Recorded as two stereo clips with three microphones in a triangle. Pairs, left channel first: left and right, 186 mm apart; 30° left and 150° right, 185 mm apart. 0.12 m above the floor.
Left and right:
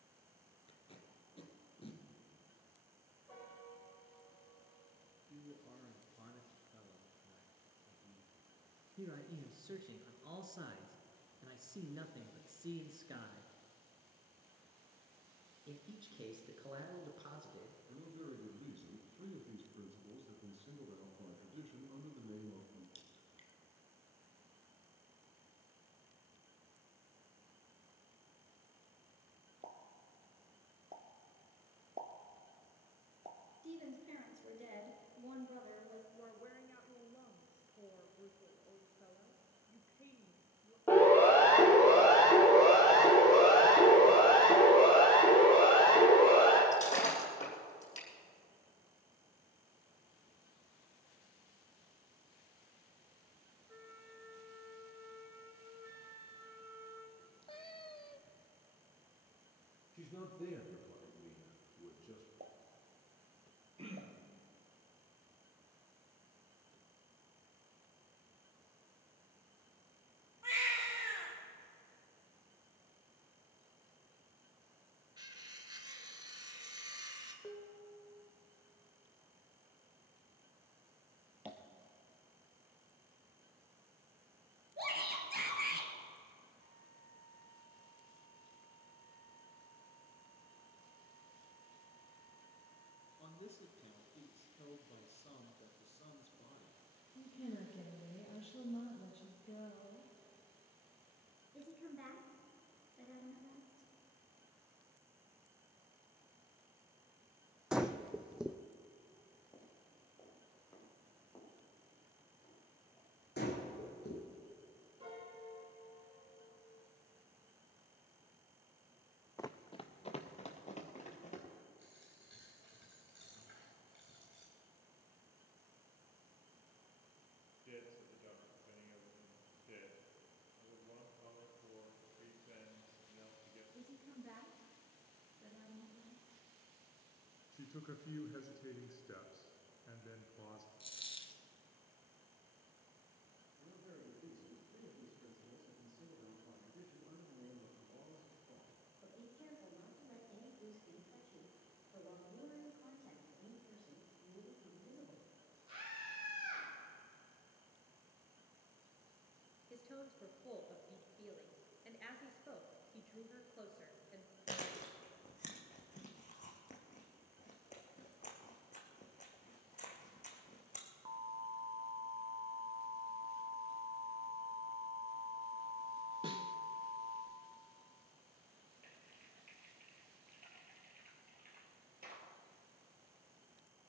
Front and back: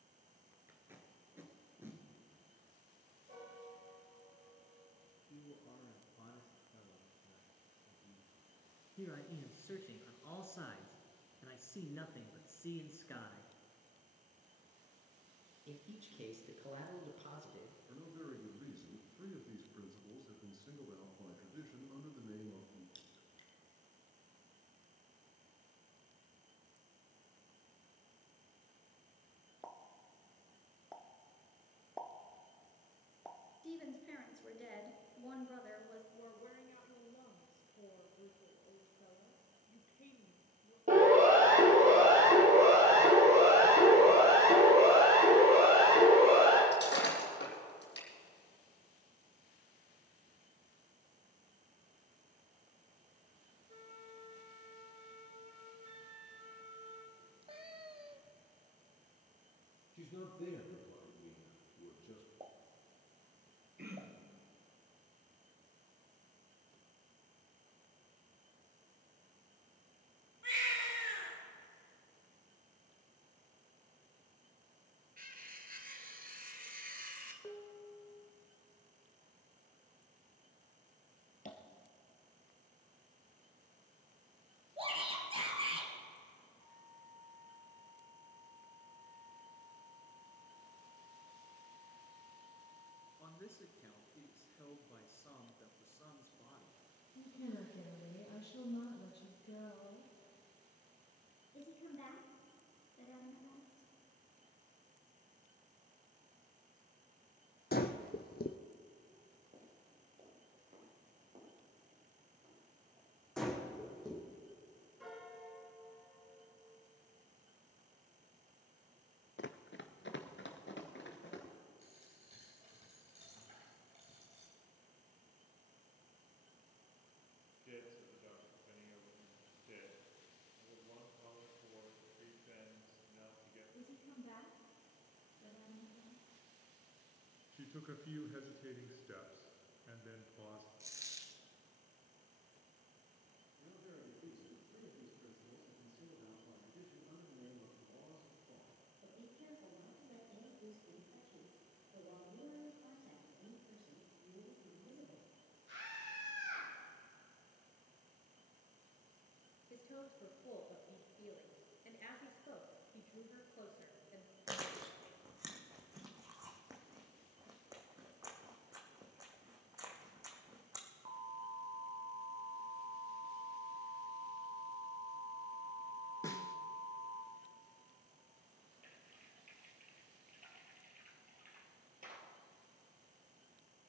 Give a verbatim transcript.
You are an honest fellow, Mac, said he. Here I am searching on all sides, and I see nothing but sea and sky. In each case, the collateral deposited... For no very good reason, three of these principles have been singled out by tradition under the name of... Stephen's parents were dead. One brother was... You're wearing out your lungs, poor brutal old fellow. You pay me. She's not there, replied Weena, who had just... On this account, it is held by some that the sun's body... You cannot get away. I shall not let you go. Is he come back? said Adam at last. Dead, said the doctor, bending over him. Dead. Not a lung on the floor, three bends nailed together. Is he come back? said Adam at last. She took a few hesitating steps, and then paused. For no very good reason, three of these principles have been singled out by tradition under the name of laws of thought. But be careful not to let any loose thing touch you, for while you are in contact with any person, you will be invisible. His tones were full of deep feeling, and as he spoke, he drew her closer and...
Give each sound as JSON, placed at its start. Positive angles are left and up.
{"t": 0.7, "sound": "tape being pulled", "azimuth_deg": 135, "distance_m": 1.7}
{"t": 3.3, "sound": "a piano", "azimuth_deg": 170, "distance_m": 5.5}
{"t": 5.3, "sound": "a man speaking", "azimuth_deg": -10, "distance_m": 1.3}
{"t": 9.0, "sound": "a man speaking", "azimuth_deg": -40, "distance_m": 1.3}
{"t": 15.7, "sound": "a man speaking", "azimuth_deg": -140, "distance_m": 1.9}
{"t": 17.9, "sound": "a man speaking", "azimuth_deg": -95, "distance_m": 1.9}
{"t": 22.9, "sound": "a crack", "azimuth_deg": 75, "distance_m": 1.6}
{"t": 29.6, "sound": "a pop", "azimuth_deg": -55, "distance_m": 0.7}
{"t": 33.6, "sound": "a woman speaking", "azimuth_deg": -55, "distance_m": 2.0}
{"t": 36.1, "sound": "a woman speaking", "azimuth_deg": 20, "distance_m": 1.4}
{"t": 40.9, "sound": "a siren", "azimuth_deg": 170, "distance_m": 3.0}
{"t": 46.7, "sound": "breaking glass", "azimuth_deg": 45, "distance_m": 3.0}
{"t": 53.7, "sound": "a flute", "azimuth_deg": -160, "distance_m": 2.0}
{"t": 57.2, "sound": "a cat meowing", "azimuth_deg": 150, "distance_m": 0.8}
{"t": 59.9, "sound": "a man speaking", "azimuth_deg": 5, "distance_m": 3.0}
{"t": 62.4, "sound": "a pop", "azimuth_deg": -100, "distance_m": 1.0}
{"t": 63.8, "sound": "throat clearing", "azimuth_deg": -145, "distance_m": 2.5}
{"t": 70.4, "sound": "a baby crying", "azimuth_deg": -165, "distance_m": 4.5}
{"t": 75.2, "sound": "cutlery clinking", "azimuth_deg": -150, "distance_m": 1.2}
{"t": 77.4, "sound": "dishes clattering", "azimuth_deg": 65, "distance_m": 1.0}
{"t": 81.5, "sound": "tapping", "azimuth_deg": -10, "distance_m": 1.6}
{"t": 84.8, "sound": "a shout", "azimuth_deg": -95, "distance_m": 3.0}
{"t": 86.6, "sound": "a flute", "azimuth_deg": 100, "distance_m": 4.0}
{"t": 93.2, "sound": "a man speaking", "azimuth_deg": 95, "distance_m": 1.3}
{"t": 97.2, "sound": "a woman speaking", "azimuth_deg": 40, "distance_m": 3.5}
{"t": 101.5, "sound": "a woman speaking", "azimuth_deg": -5, "distance_m": 2.0}
{"t": 107.7, "sound": "breathing", "azimuth_deg": -5, "distance_m": 0.9}
{"t": 109.1, "sound": "footsteps", "azimuth_deg": 165, "distance_m": 3.5}
{"t": 113.4, "sound": "breathing", "azimuth_deg": 115, "distance_m": 3.0}
{"t": 115.0, "sound": "a piano", "azimuth_deg": -60, "distance_m": 1.9}
{"t": 119.4, "sound": "running footsteps", "azimuth_deg": 15, "distance_m": 0.5}
{"t": 121.8, "sound": "a dropped coin", "azimuth_deg": -100, "distance_m": 5.5}
{"t": 127.7, "sound": "a man speaking", "azimuth_deg": -125, "distance_m": 2.5}
{"t": 133.7, "sound": "a woman speaking", "azimuth_deg": -10, "distance_m": 2.0}
{"t": 137.5, "sound": "a man speaking", "azimuth_deg": 140, "distance_m": 1.3}
{"t": 140.8, "sound": "a dropped coin", "azimuth_deg": 140, "distance_m": 1.0}
{"t": 143.6, "sound": "a man speaking", "azimuth_deg": -135, "distance_m": 5.0}
{"t": 149.0, "sound": "a woman speaking", "azimuth_deg": 175, "distance_m": 6.5}
{"t": 155.7, "sound": "a scream", "azimuth_deg": -150, "distance_m": 4.5}
{"t": 159.7, "sound": "a woman speaking", "azimuth_deg": 0, "distance_m": 2.5}
{"t": 164.5, "sound": "chewing", "azimuth_deg": 140, "distance_m": 1.9}
{"t": 171.1, "sound": "an alarm", "azimuth_deg": -130, "distance_m": 1.1}
{"t": 176.2, "sound": "a snare drum", "azimuth_deg": -40, "distance_m": 0.7}
{"t": 178.8, "sound": "typing on a keyboard", "azimuth_deg": -115, "distance_m": 2.5}